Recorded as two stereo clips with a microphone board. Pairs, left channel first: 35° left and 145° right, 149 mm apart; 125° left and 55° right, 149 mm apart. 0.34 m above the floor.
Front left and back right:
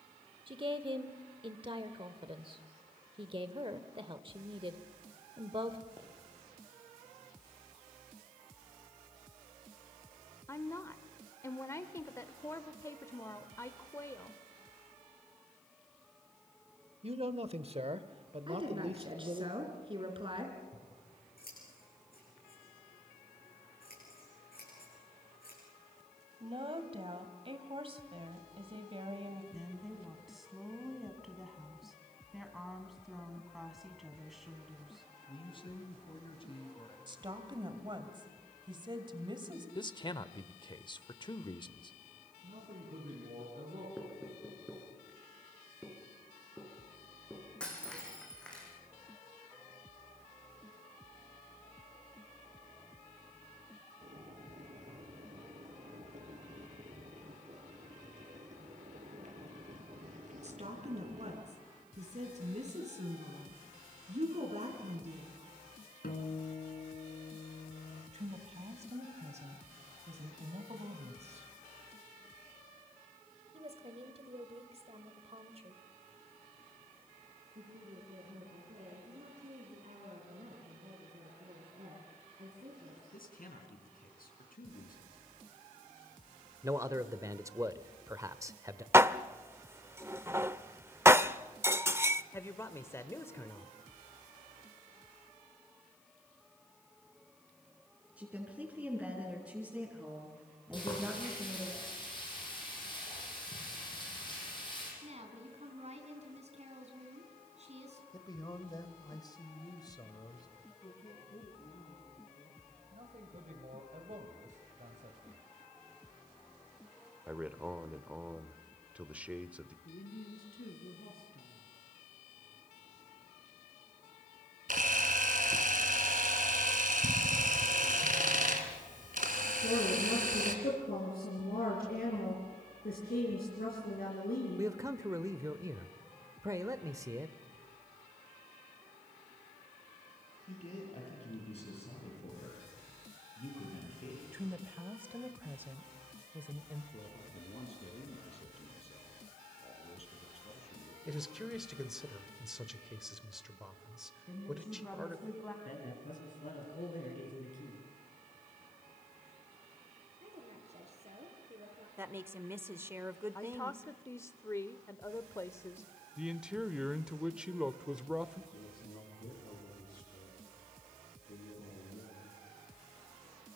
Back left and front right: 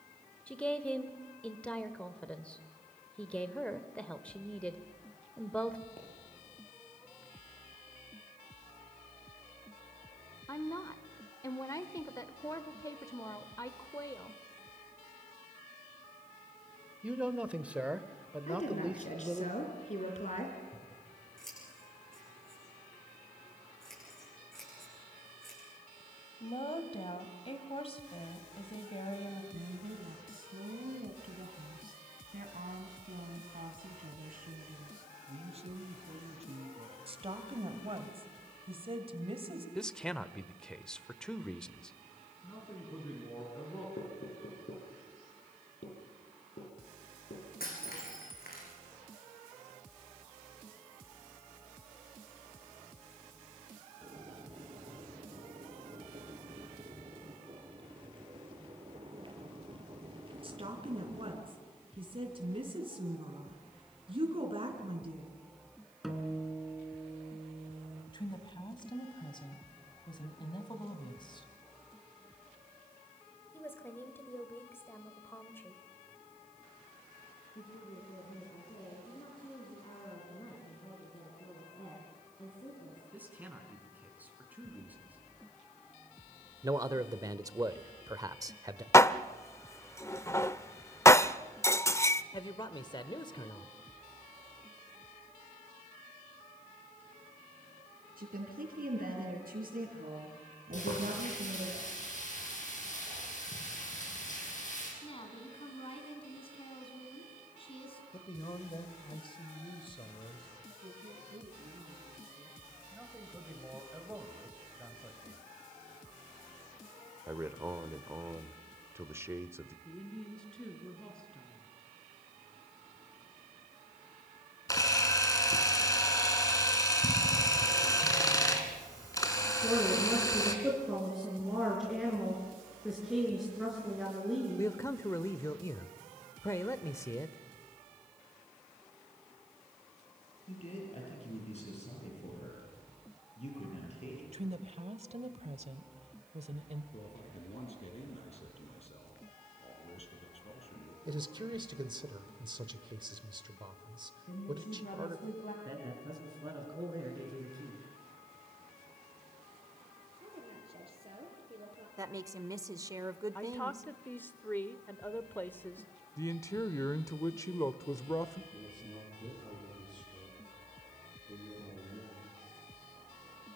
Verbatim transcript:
She gave him entire confidence. He gave her the help she needed, and both. I'm not. And when I think of that horrible paper tomorrow, I quail. You know nothing, sir, but not the least bit will. So, he replied. No doubt, a horse fair is a variant of men who walk slowly up to the house, their arms thrown across each other's shoulders. Stopping at once, he said to Missus This cannot be the case for two reasons. Nothing could be more heroic. Stopping at once, he said to Missus Sumuro, "You go back, my dear." Between the past and the present was an ineffable mist. He was clinging to the oblique stem of a palm tree. He previously had heard him say, "Do not change the hour of the night compared with your old head," and simply. This cannot be the case for two reasons. No other of the bandits would, perhaps, have done. Have you brought me sad news, Colonel? To completely invalidate her Tuesday call, I did not return it. Now, will you come right into Miss Carroll's room? She is... But beyond that, I see you, Sorrows. Nothing could be more heroic than such a... I read on and on, till the shades of the... The Indians, too, were hostile. Surely it must be the footfall of some large animal. This cave is thrusting out the leaves. We have come to relieve your ear. Pray, let me see it. You did? I think you would be so sorry for her. You could not take it. Between the past and the present was an influence. I can once get in, I said to myself. All risk of expulsion. It is curious to consider, in such a case as Mister Boffin's, what did she part of... That that pleasant flood of cold air gave her your tooth. That makes him miss his share of good things. I talked at these three and other places. The interior into which he looked was rough.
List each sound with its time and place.
0.5 s a woman speaking: 160° right, 1.1 m
6.0 s a pop: 155° left, 6.5 m
10.5 s a woman speaking: 80° left, 0.9 m
17.0 s a man speaking: 135° right, 1.1 m
18.5 s a woman speaking: 160° left, 4 m
20.7 s scissors: 35° left, 9 m
26.4 s a woman speaking: 170° left, 2.5 m
29.5 s a woman speaking: 60° right, 2.5 m
35.3 s a man speaking: 15° right, 3 m
37.1 s a woman speaking: 95° right, 2.5 m
39.8 s a man speaking: 45° left, 1.0 m
42.4 s a man speaking: 165° right, 5 m
44.0 s knocking: 125° left, 6 m
47.6 s breaking glass: 115° left, 6.5 m
54.0 s boiling: 110° right, 4 m
60.4 s a woman speaking: 110° right, 4.5 m
66.0 s a guitar: 35° left, 3.5 m
68.1 s a woman speaking: straight behind, 2.5 m
73.5 s a woman speaking: 165° right, 1.6 m
77.5 s a woman speaking: straight behind, 4.5 m
83.1 s a man speaking: 20° left, 4.5 m
86.6 s a man speaking: 95° right, 0.9 m
88.9 s dishes clattering: 165° left, 0.6 m
92.3 s a man speaking: 95° left, 1.3 m
98.2 s a woman speaking: 65° right, 4 m
100.7 s frying: 90° left, 8 m
105.0 s a woman speaking: 175° left, 4 m
108.1 s a man speaking: 85° left, 1.9 m
110.8 s a woman speaking: 20° right, 7.5 m
112.9 s a man speaking: 135° right, 2.5 m
117.3 s a man speaking: 85° right, 0.9 m
119.8 s a woman speaking: 40° left, 4 m
124.7 s a camera shutter: 170° right, 2.5 m
129.6 s a woman speaking: 30° left, 4.5 m
134.6 s a man speaking: 170° left, 0.9 m
140.5 s a man speaking: 80° left, 8.5 m
144.3 s a woman speaking: 75° right, 1.2 m
146.9 s a man speaking: 80° left, 4.5 m
151.1 s a man speaking: 60° right, 1.5 m
154.3 s a woman speaking: 110° left, 3 m
155.7 s a man speaking: 5° left, 6 m
160.2 s a woman speaking: 105° right, 5.5 m
162.0 s a woman speaking: 90° right, 0.9 m
163.3 s a woman speaking: 70° left, 0.8 m
166.2 s a man speaking: 140° left, 0.8 m
168.5 s a man speaking: 45° left, 8.5 m